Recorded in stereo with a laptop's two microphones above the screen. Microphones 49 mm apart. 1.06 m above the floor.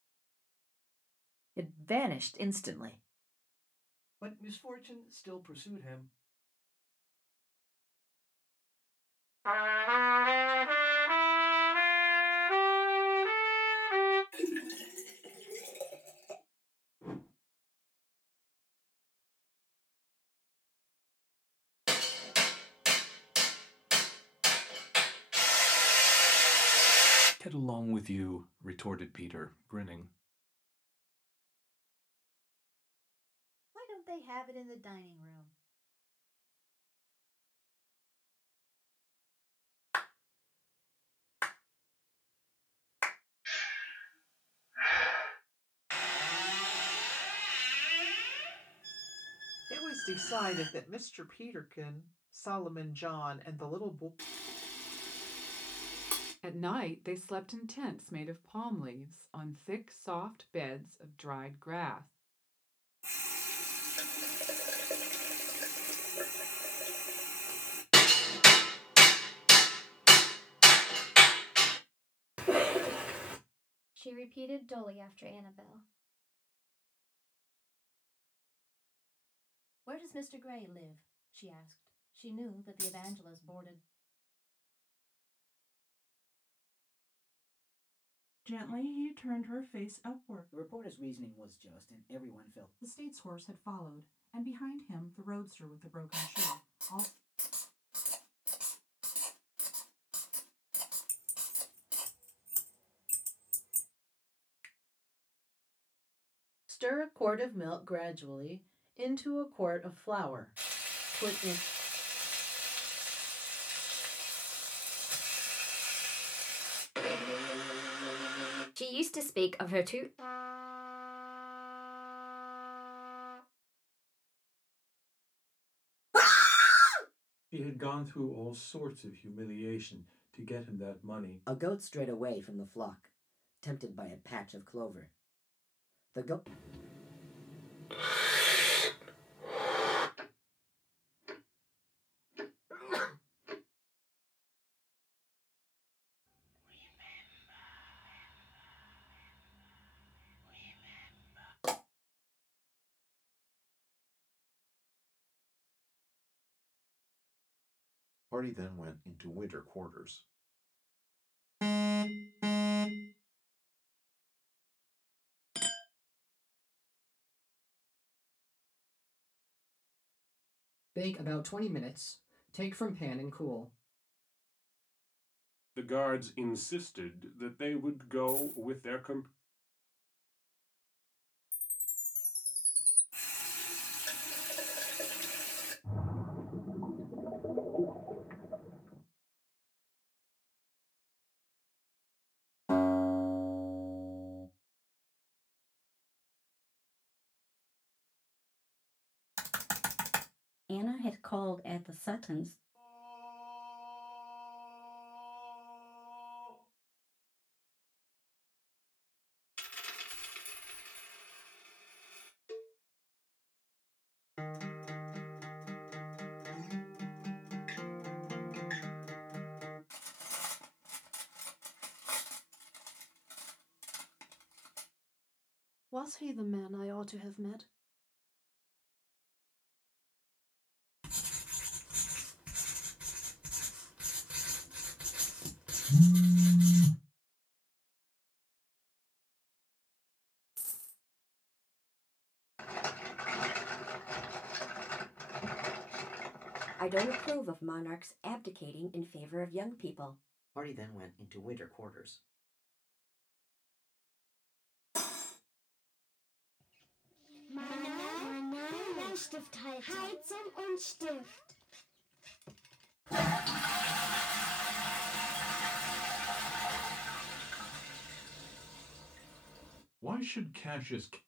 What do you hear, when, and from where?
1.6 s a woman speaking: 55° right (ahead or behind), 0.6 m
4.2 s a man speaking: 35° left (ahead or behind), 1.4 m
9.4 s a trumpet: 55° right (ahead or behind), 0.8 m
14.3 s a splash: 50° left (ahead or behind), 0.8 m
17.0 s a whoosh: 55° left (ahead or behind), 1.3 m
21.9 s hammering: 15° right (ahead or behind), 0.7 m
25.4 s hammering: 60° left (ahead or behind), 1.3 m
27.4 s a man speaking: 5° left (ahead or behind), 0.5 m
33.8 s a woman speaking: 60° right (ahead or behind), 1.0 m
39.9 s a clap: 50° left (ahead or behind), 1.2 m
43.5 s breathing: 15° left (ahead or behind), 1.0 m
45.9 s a squeak: 55° left (ahead or behind), 1.5 m
49.7 s a woman speaking: 55° left (ahead or behind), 1.1 m
54.2 s a camera shutter: 45° left (ahead or behind), 0.9 m
56.4 s a woman speaking: 20° right (ahead or behind), 0.7 m
63.0 s a running tap: 70° right (ahead or behind), 0.7 m
67.9 s hammering: 15° left (ahead or behind), 0.6 m
72.4 s a cough: 30° right (ahead or behind), 1.1 m
74.0 s a woman speaking: 25° right (ahead or behind), 1.0 m
79.9 s a woman speaking: 45° left (ahead or behind), 1.5 m
82.8 s a dropped coin: 50° left (ahead or behind), 1.5 m
88.5 s a woman speaking: 40° left (ahead or behind), 1.5 m
90.5 s a man speaking: 50° left (ahead or behind), 1.0 m
92.8 s a woman speaking: 65° left (ahead or behind), 1.5 m
96.1 s writing: 20° right (ahead or behind), 0.9 m
101.1 s keys jangling: 65° right (ahead or behind), 1.0 m
104.6 s a finger snap: 40° left (ahead or behind), 0.8 m
106.7 s a woman speaking: 25° right (ahead or behind), 1.0 m
110.6 s frying: 35° right (ahead or behind), 1.0 m
117.0 s a blender: 5° right (ahead or behind), 0.6 m
118.8 s a woman speaking: 5° left (ahead or behind), 0.8 m
120.2 s a trumpet: 15° left (ahead or behind), 0.8 m
126.1 s a scream: 55° left (ahead or behind), 1.2 m
127.5 s a man speaking: 70° left (ahead or behind), 1.2 m
131.5 s a man speaking: 70° left (ahead or behind), 0.7 m
136.5 s breathing: 15° left (ahead or behind), 1.0 m
140.2 s ticking: 50° right (ahead or behind), 0.7 m
142.7 s a sneeze: 15° left (ahead or behind), 1.0 m
146.3 s whispering: 50° right (ahead or behind), 1.0 m
151.6 s a pop: 10° right (ahead or behind), 0.8 m
158.3 s a man speaking: 80° right, 0.7 m
161.6 s an alarm: 65° right (ahead or behind), 0.9 m
165.6 s a clink: 20° left (ahead or behind), 0.9 m
170.9 s a man speaking: 65° left (ahead or behind), 0.8 m
175.8 s a man speaking: 45° left (ahead or behind), 1.1 m
178.3 s a dropped coin: 45° left (ahead or behind), 1.5 m
181.5 s a chime: 55° left (ahead or behind), 1.2 m
183.1 s a running tap: 85° left, 1.3 m
185.8 s a splash: 55° left (ahead or behind), 1.1 m
192.7 s a guitar: 60° left (ahead or behind), 1.5 m
199.4 s typing on a keyboard: 70° right (ahead or behind), 0.9 m
200.7 s a woman speaking: 30° left (ahead or behind), 0.9 m
202.8 s singing: 25° left (ahead or behind), 0.9 m
209.6 s a dropped coin: 30° left (ahead or behind), 1.2 m
212.5 s a cowbell: 45° left (ahead or behind), 0.5 m
214.4 s a guitar: 30° left (ahead or behind), 0.9 m
219.9 s cutlery clinking: 70° left (ahead or behind), 0.9 m
225.9 s a woman speaking: 15° right (ahead or behind), 0.7 m
231.0 s writing: 25° right (ahead or behind), 0.8 m
235.9 s a phone buzzing: 25° left (ahead or behind), 0.7 m
240.6 s a dropped coin: 5° right (ahead or behind), 1.1 m
242.6 s a rattle: 40° left (ahead or behind), 1.6 m
246.8 s a woman speaking: 50° left (ahead or behind), 0.7 m
250.6 s a man speaking: 55° left (ahead or behind), 1.2 m
254.9 s cutlery clinking: 70° left (ahead or behind), 1.0 m
256.6 s a cupboard door: 20° left (ahead or behind), 0.7 m
263.1 s a toilet flushing: 25° left (ahead or behind), 0.9 m
270.0 s a man speaking: 40° right (ahead or behind), 1.1 m